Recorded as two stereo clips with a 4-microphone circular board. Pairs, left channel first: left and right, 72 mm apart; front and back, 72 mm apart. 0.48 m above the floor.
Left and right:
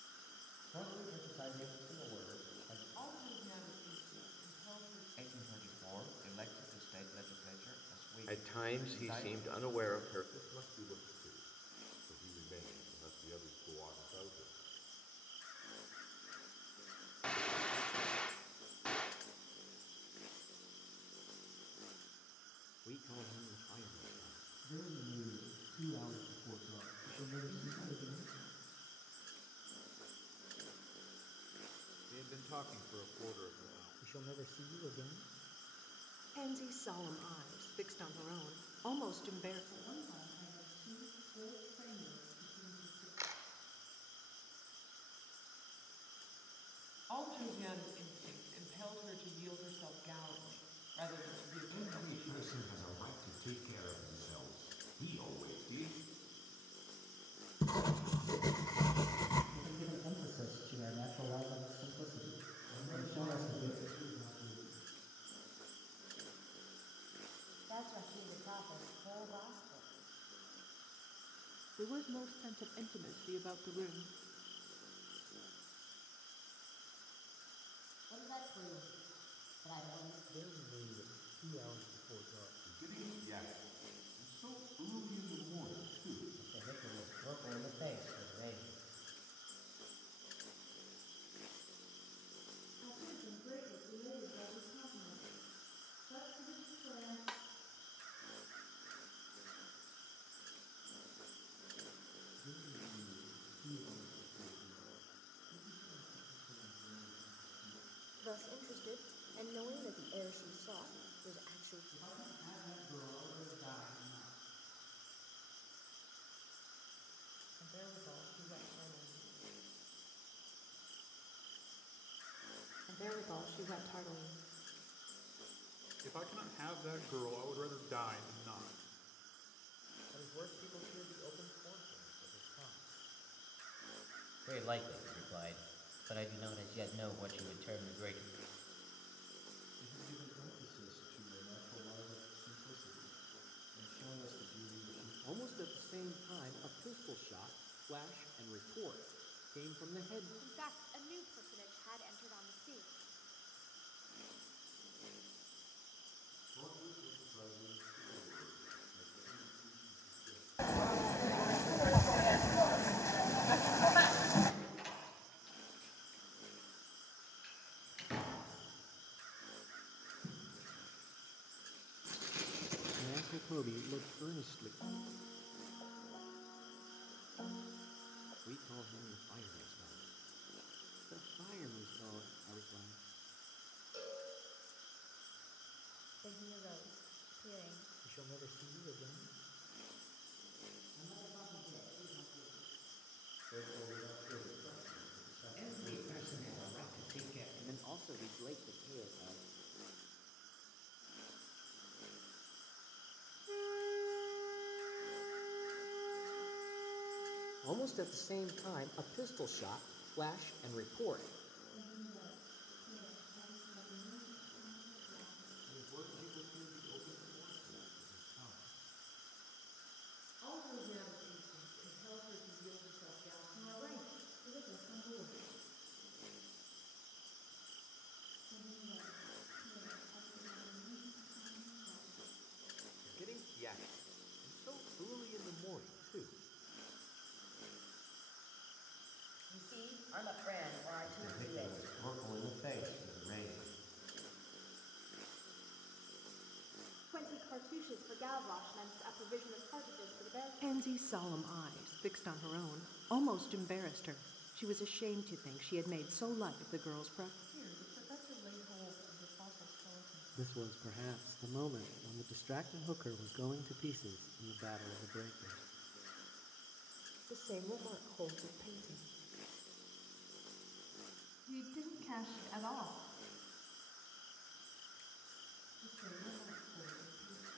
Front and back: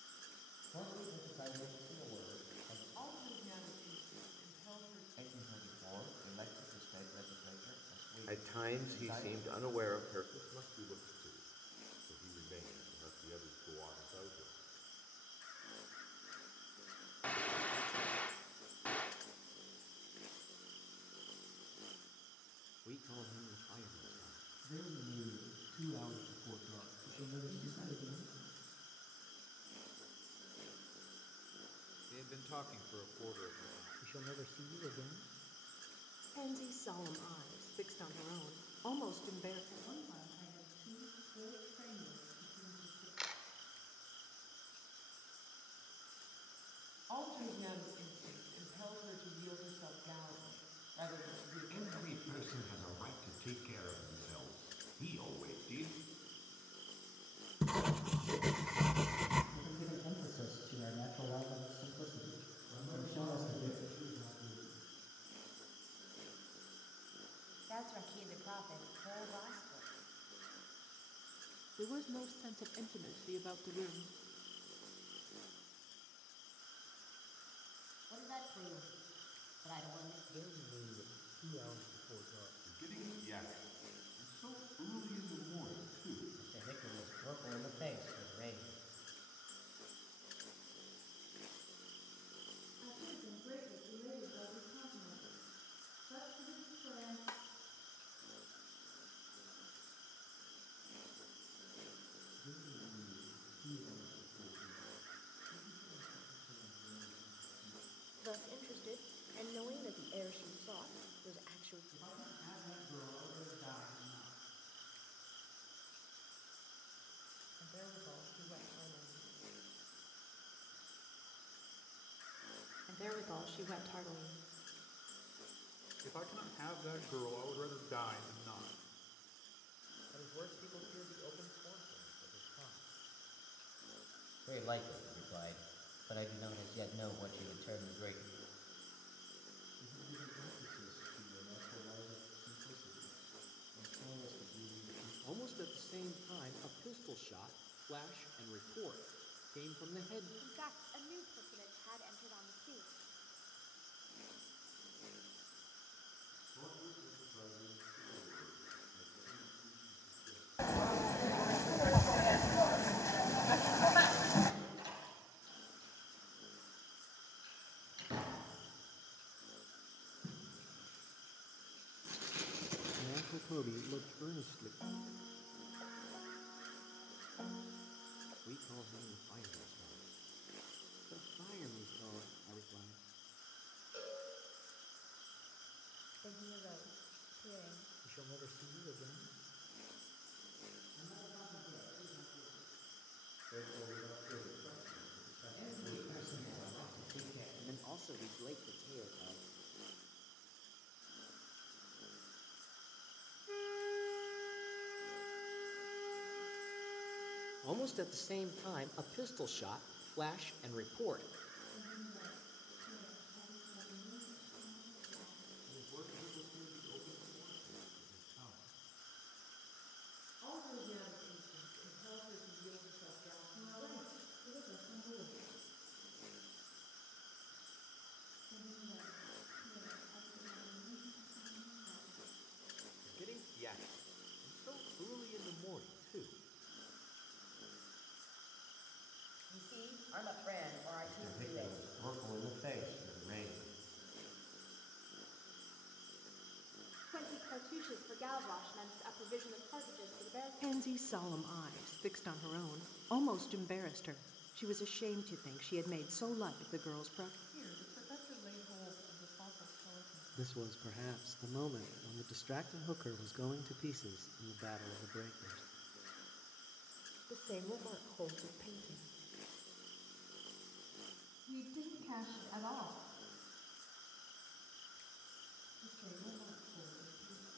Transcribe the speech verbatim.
Suddenly synthesization in the word has already had its history until eighteen twenty-four election to state legislature in At Sweden. times he seemed Decided unaware of her. This must be looked to, for he remains unless the others go on without him. We call him the fireman's dog. There's a radio two hours before dark, but you'll never see that again. They had been talking for a quarter of an hour. We shall never see you again. Pansy's solemn eyes, fixed on her own, almost embarrassed. At one time, I had two full trainloads to put into six. Altrusiana's instinct impelled her to yield herself gallantly, rather than to give herself Every person has a right to take care of themselves. He always did. We have given emphasis to our natural love and simplicity, and shown us the gift. He is not with you. That's Rakhi the Prophet's whole gospel. There was no sense of intimacy about the room. What does that prove? That I don't want to miss. There remained two hours before dark. Forgetting? Yes. And so early in the morning, too. Mister Hickman was purple in the face with rage. I should have been greatly elated by these compliments, but for this plan. There remained two hours before dark. What was that until I drawn him to speak? Thus interested, and knowing that the heir she sought was actually. If I can't have that girl, I'd rather die than not. And therewithal she wept heartily. And therewithal she wept heartily. If I cannot have that girl, I would rather die than not. At his worst, people feared the open scornfulness of his tongue. Very likely, he replied, but I do not as yet know what you would term the great. We have given emphasis to our natural love of simplicity, and shown us the beauty of people. Almost at the same time, a pistol shot, flash, and report came from the head. In fact, a new personage had entered on the scene. Shortly emphasizing in the word, as every increase was suggested. My Uncle Toby looked earnestly. We call him the fireman's dog. The fireman's dog, I replied. Then he arose, appearing. We shall never see you again. My mother calls me dead. She is not with you. Therefore, without further questioning, the second. Every person has a right to take care. And also relate the tale of. Almost at the same time, a pistol shot, flash, and report. Then he arose, appearing as if he had been moved to constant gladness. At his worst, people feared the open scornfulness of his tongue. Altrusiana's instinct impelled her to yield herself gallantly. You are right. It was a Sambourg. Then he arose, appearing as if he had been moved to constant gladness. Forgetting? Yes. And so early in the morning, too. You see, I'm a friend, or I too will be late. Was purple in the face with rage. Twenty cartouches for Gavroche meant a provision of cartridges for the bear. Pansy's solemn eyes, fixed on her own, almost embarrassed her. She was ashamed to think she had made so light of the girl's preference. Here, the professor laid hold of the fossil skeleton. This was perhaps the moment when the distracted hooker was going to pieces in the Battle of the Breakers. The same remark holds of painting. We didn't cash it at all. The same remark holds of painting.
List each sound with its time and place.
0.7 s a man speaking: 10° left, 3 m
3.0 s a woman speaking: 55° left, 4 m
5.2 s a man speaking: 170° right, 3 m
8.3 s a man speaking: 155° left, 1.4 m
10.3 s a man speaking: 125° left, 1.5 m
17.2 s a gunshot: 35° left, 0.7 m
22.9 s a man speaking: 130° left, 1.2 m
24.6 s a man speaking: 80° left, 3 m
27.1 s a man speaking: 165° right, 5.5 m
32.1 s a man speaking: 75° right, 1.4 m
34.0 s a man speaking: 125° left, 1.2 m
36.4 s a woman speaking: 5° right, 1.3 m
39.7 s a woman speaking: 55° left, 5 m
43.2 s a camera shutter: 100° right, 1.5 m
47.1 s a woman speaking: 165° right, 4 m
51.7 s a man speaking: 65° left, 4.5 m
57.6 s writing: 95° left, 1.0 m
59.5 s a man speaking: 40° right, 3.5 m
62.7 s a man speaking: 100° left, 7.5 m
67.7 s a woman speaking: 90° right, 2.5 m
71.8 s a woman speaking: 80° right, 0.7 m
78.1 s a woman speaking: 105° left, 3.5 m
80.3 s a man speaking: 135° right, 2 m
82.7 s a man speaking: 65° right, 4.5 m
86.4 s a man speaking: 90° right, 2.5 m
92.8 s a woman speaking: 110° left, 5 m
97.3 s tapping: 5° right, 0.7 m
102.4 s a man speaking: 5° left, 5 m
108.2 s a woman speaking: 115° right, 1.3 m
111.9 s a man speaking: 60° left, 4.5 m
117.6 s a woman speaking: 50° left, 2.5 m
122.9 s a woman speaking: 90° left, 1.7 m
126.0 s a man speaking: 30° right, 1.8 m
130.1 s a man speaking: 45° left, 2.5 m
134.5 s a man speaking: 25° right, 2.0 m
139.8 s a man speaking: straight behind, 3.5 m
145.2 s a man speaking: 80° right, 1.1 m
150.4 s a woman speaking: 175° right, 1.1 m
156.6 s a man speaking: 45° left, 6 m
160.6 s frying: 45° left, 1.2 m
164.6 s a door slam: 175° right, 5.5 m
170.2 s tape being pulled: 135° right, 6 m
173.0 s a man speaking: 15° left, 0.8 m
174.8 s a piano: 75° left, 1.9 m
178.4 s a man speaking: 40° right, 1.0 m
183.9 s a cowbell: 120° right, 6 m
186.2 s a woman speaking: 35° left, 2 m
188.0 s a man speaking: 130° left, 1.8 m
190.9 s a man speaking: 25° left, 5 m
193.5 s a man speaking: 65° left, 7.5 m
195.6 s a man speaking: 20° left, 8.5 m
197.6 s a man speaking: 105° right, 1.1 m
203.5 s a flute: 75° right, 1.6 m
207.6 s a man speaking: 90° left, 1.0 m
211.7 s a woman speaking: 65° left, 6.5 m
215.7 s a man speaking: 135° right, 4.5 m
220.4 s a woman speaking: 45° left, 6.5 m
223.5 s a woman speaking: 175° left, 6.5 m
228.5 s a woman speaking: 120° right, 5 m
233.1 s a man speaking: 45° left, 1.3 m
239.5 s a woman speaking: 140° right, 3 m
241.1 s a man speaking: 130° left, 3.5 m
247.1 s a woman speaking: 115° right, 1.6 m
250.6 s a woman speaking: 55° right, 0.7 m
257.5 s a woman speaking: 60° right, 3 m
260.4 s a man speaking: 105° right, 0.8 m
267.3 s a woman speaking: 65° right, 1.3 m
271.5 s a woman speaking: 170° right, 3.5 m
275.8 s a woman speaking: 165° left, 4.5 m